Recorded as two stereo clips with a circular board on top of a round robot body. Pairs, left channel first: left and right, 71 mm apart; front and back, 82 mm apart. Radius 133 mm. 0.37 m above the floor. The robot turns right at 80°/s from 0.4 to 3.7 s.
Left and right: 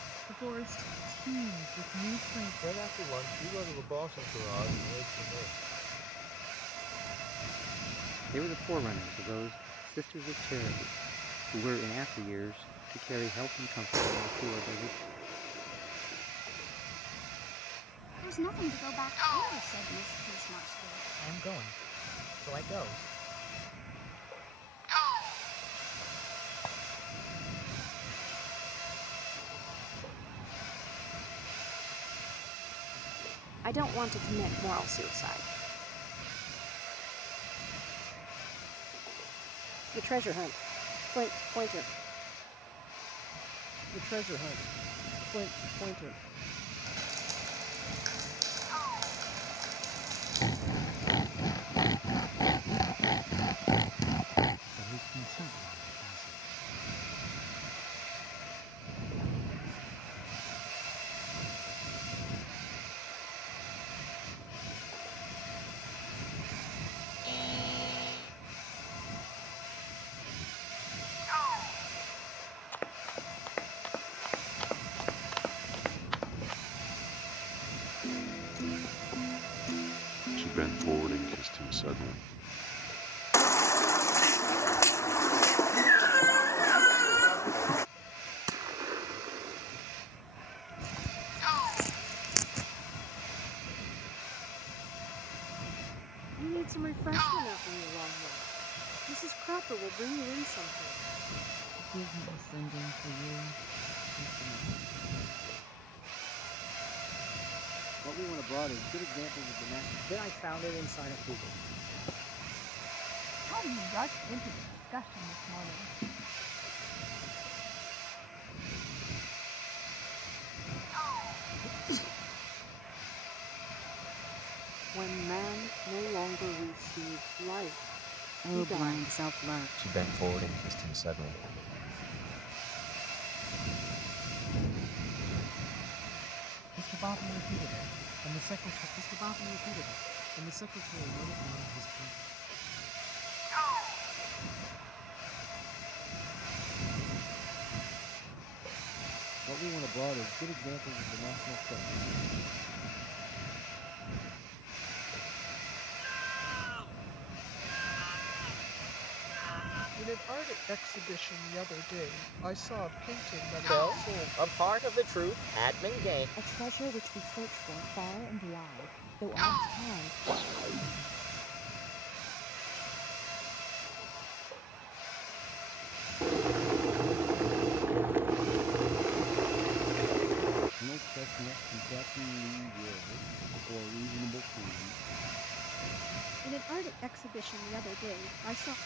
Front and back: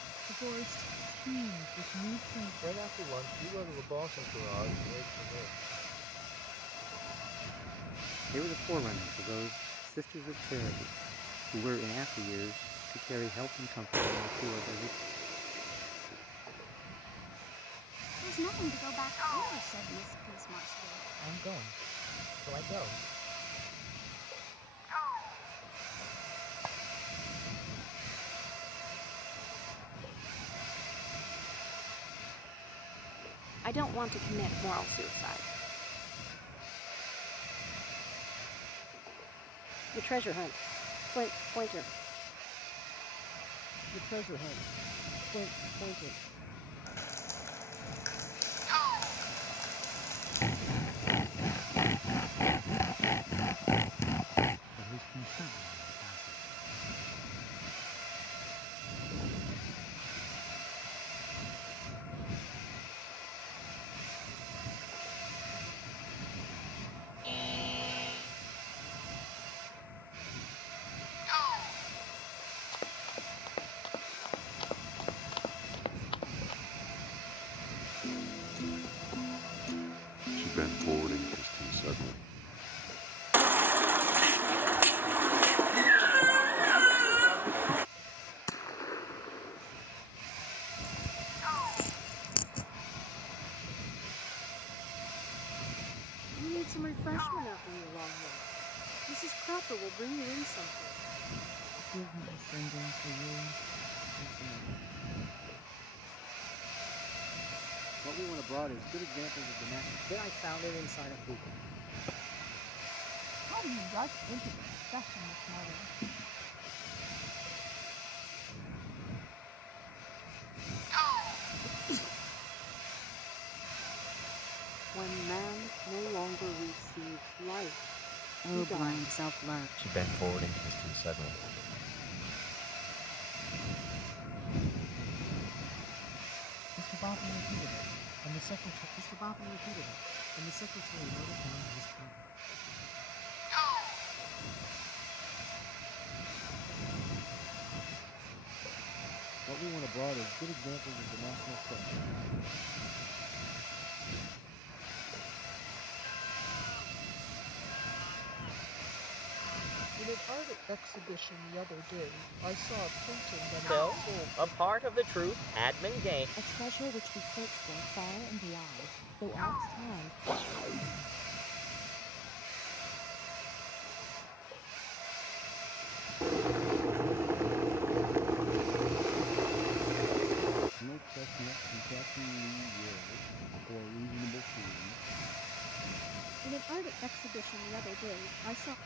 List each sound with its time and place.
0.3 s a woman speaking: 170° right; by 2.5 s straight ahead
2.6 s a man speaking: 125° left; by 5.6 s 150° right
8.3 s a man speaking: 145° right
13.9 s a gunshot: 120° right
18.2 s a woman speaking: 50° left
21.2 s a man speaking: 165° left
26.6 s a clink: 110° left
33.6 s a woman speaking: 60° right
39.9 s a woman speaking: 60° right
43.9 s a woman speaking: 5° right
46.9 s dripping: 55° right
50.4 s sawing: 60° left
54.8 s a man speaking: 75° left
67.2 s a buzzer: 75° left
72.7 s running footsteps: 30° left; by 76.5 s straight ahead
78.0 s a piano: 45° left
80.4 s a man speaking: 155° right
83.3 s a baby crying: 120° left
88.5 s a gunshot: 50° right
90.8 s tearing paper: 5° left
96.4 s a woman speaking: 50° right
101.8 s a woman speaking: 80° left
108.0 s a man speaking: 100° left
110.1 s a man speaking: 45° left
112.1 s a thud: 85° left
113.5 s a woman speaking: 155° right
116.0 s a thud: 45° left
121.6 s a sneeze: 55° left
124.9 s a woman speaking: 50° right
128.4 s a woman speaking: 65° right
129.8 s a man speaking: 70° right
136.8 s a man speaking: 20° right
139.0 s a man speaking: 55° right
149.5 s a man speaking: 50° left
156.0 s a scream: 10° right
160.0 s a woman speaking: 175° right
163.7 s a man speaking: 115° right
166.4 s a woman speaking: 45° left
170.2 s a whoosh: 75° right
176.2 s boiling: 135° right
180.8 s a man speaking: 10° right
186.4 s a woman speaking: 170° right